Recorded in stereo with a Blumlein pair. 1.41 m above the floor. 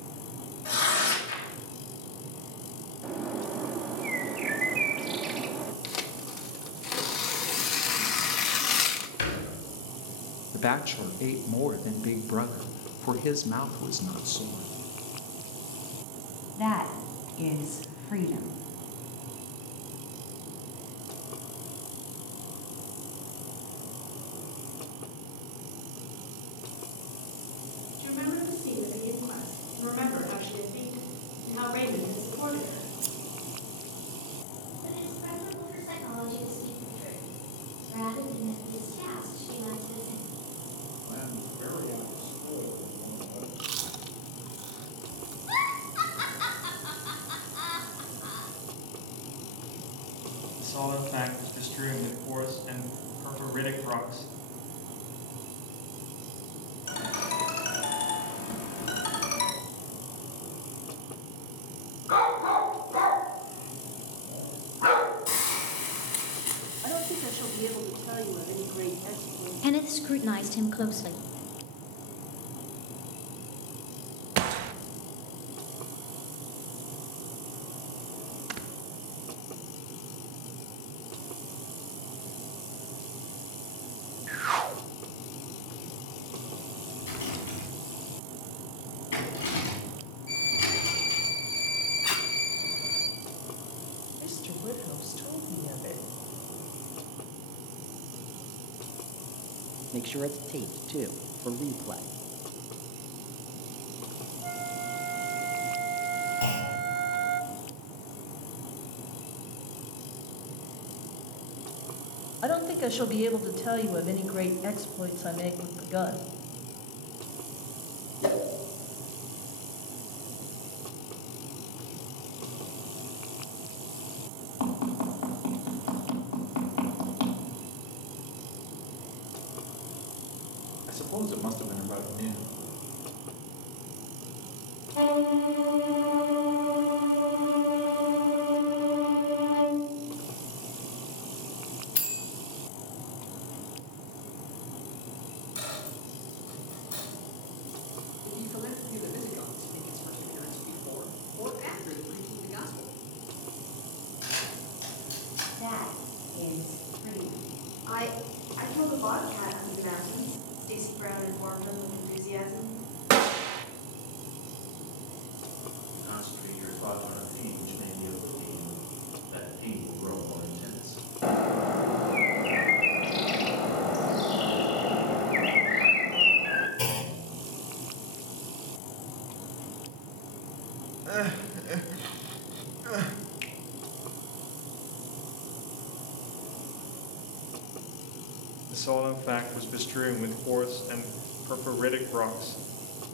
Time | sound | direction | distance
0.7 | tearing paper | 65° left | 1.5 m
3.0 | a bird | 15° right | 0.6 m
5.8 | tearing paper | 30° left | 0.6 m
9.2 | a thud | 60° left | 3 m
10.5 | a woman speaking | 55° left | 0.7 m
16.6 | a woman speaking | 25° left | 1.3 m
28.0 | a woman speaking | 65° left | 3.5 m
33.0 | scissors | 40° right | 0.7 m
34.8 | a woman speaking | 65° left | 3.5 m
41.0 | a man speaking | 65° left | 3 m
43.5 | chewing | 35° right | 0.6 m
45.5 | a giggle | 45° left | 2.0 m
50.6 | a man speaking | 50° left | 2 m
56.9 | a ringtone | 60° left | 1.3 m
62.1 | a dog barking | 65° left | 3.5 m
65.3 | a hiss | 50° left | 2.0 m
66.8 | a woman speaking | 55° right | 0.9 m
69.6 | a woman speaking | 45° left | 0.8 m
74.4 | a gunshot | 45° right | 0.5 m
78.5 | snoring | 30° right | 0.8 m
84.3 | a whoosh | 20° right | 0.5 m
87.0 | a rattle | 65° left | 3.5 m
90.3 | a violin | 55° left | 3 m
92.0 | tape being pulled | 40° left | 1.6 m
94.2 | a woman speaking | 45° left | 1.5 m
99.9 | a man speaking | 20° right | 0.6 m
104.4 | a flute | 30° right | 0.7 m
106.4 | a clunk | 70° left | 4 m
112.4 | a woman speaking | 25° left | 1.2 m
118.2 | a whoosh | 45° left | 1.8 m
124.6 | tapping | 60° left | 1.6 m
130.9 | a man speaking | 55° left | 1.4 m
134.9 | a violin | 65° left | 3.5 m
141.9 | a bell | 65° left | 1.3 m
145.6 | a dropped coin | 70° left | 4.5 m
148.2 | a man speaking | 70° left | 1.7 m
154.2 | a camera shutter | 70° left | 3.5 m
155.6 | a woman speaking | 60° left | 2.5 m
157.9 | a woman speaking | 65° left | 3.5 m
163.1 | a gunshot | 45° right | 0.6 m
165.9 | a man speaking | 70° left | 2.5 m
171.2 | a bird | 30° left | 1.3 m
176.8 | a clunk | 35° left | 1.2 m
181.1 | crying | 35° right | 1.0 m
183.4 | a finger snap | 40° left | 0.8 m
188.7 | a man speaking | 50° left | 0.9 m